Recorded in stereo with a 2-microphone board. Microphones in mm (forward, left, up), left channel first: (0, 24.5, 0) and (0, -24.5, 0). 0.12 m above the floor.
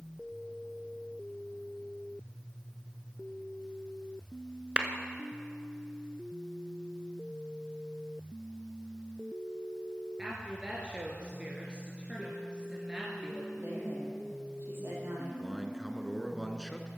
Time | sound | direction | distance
4.8 | a clap | 20° right (ahead or behind) | 1.2 m
10.2 | a woman speaking | 20° right (ahead or behind) | 2 m
13.6 | a woman speaking | 50° right (ahead or behind) | 4.5 m
15.4 | a man speaking | 10° right (ahead or behind) | 1.3 m